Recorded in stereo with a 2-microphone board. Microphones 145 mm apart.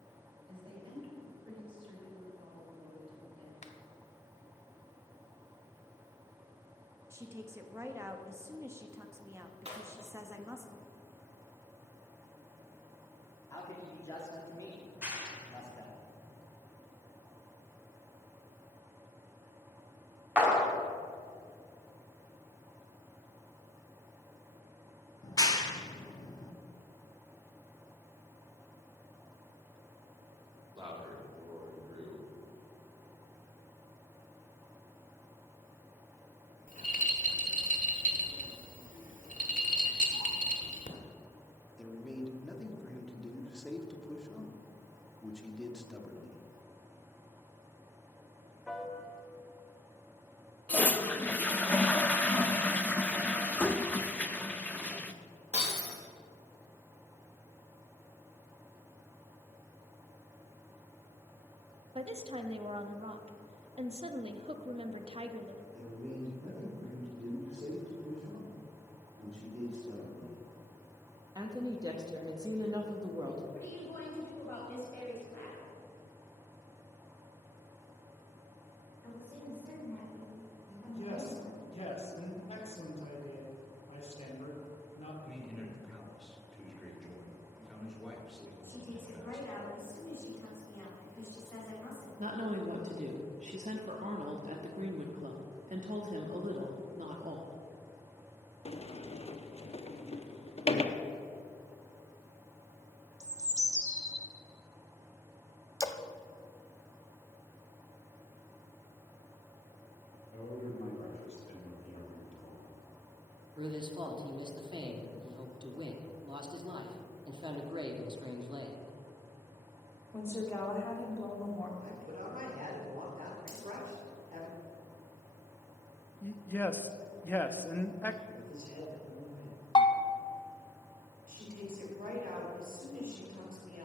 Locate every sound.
0.5 s a woman speaking: 35° right (ahead or behind), 3 m
3.6 s a finger snap: 55° left (ahead or behind), 0.9 m
7.1 s a woman speaking: 20° right (ahead or behind), 0.9 m
9.7 s breaking glass: 45° right (ahead or behind), 2.5 m
13.5 s a man speaking: 20° left (ahead or behind), 1.3 m
14.8 s a clap: 15° right (ahead or behind), 1.7 m
20.4 s a clap: 10° right (ahead or behind), 1.9 m
25.2 s a clap: 25° left (ahead or behind), 0.8 m
30.8 s a man speaking: 30° right (ahead or behind), 2.5 m
36.7 s a rattle: 70° left (ahead or behind), 1.5 m
41.8 s a man speaking: 5° left (ahead or behind), 1.2 m
48.7 s a piano: centre (ahead or behind), 1.0 m
50.7 s a toilet flushing: 10° left (ahead or behind), 0.5 m
55.5 s breaking glass: 50° right (ahead or behind), 3.5 m
62.0 s a woman speaking: 40° right (ahead or behind), 0.7 m
65.7 s a man speaking: 50° right (ahead or behind), 2.5 m
71.3 s a woman speaking: 25° right (ahead or behind), 1.0 m
73.5 s a woman speaking: 15° left (ahead or behind), 4.5 m
79.0 s a woman speaking: 20° left (ahead or behind), 2.5 m
80.7 s a man speaking: 45° left (ahead or behind), 2 m
85.2 s a man speaking: centre (ahead or behind), 1.8 m
88.6 s a woman speaking: 15° left (ahead or behind), 4 m
92.2 s a woman speaking: 60° right (ahead or behind), 0.9 m
98.7 s a sliding door: 45° left (ahead or behind), 0.7 m
103.2 s a bird: 50° right (ahead or behind), 1.3 m
105.8 s a splash: 20° left (ahead or behind), 0.5 m
110.3 s a man speaking: 50° left (ahead or behind), 3.5 m
113.6 s a man speaking: 30° right (ahead or behind), 1.3 m
120.1 s a woman speaking: 15° left (ahead or behind), 1.5 m
121.8 s a man speaking: 65° right (ahead or behind), 2.5 m
123.5 s a pop: 85° right, 4 m
126.2 s a man speaking: 15° left (ahead or behind), 0.6 m
128.3 s a man speaking: 65° left (ahead or behind), 2 m
129.8 s a bell: 35° left (ahead or behind), 0.7 m
131.3 s a woman speaking: 75° right (ahead or behind), 3 m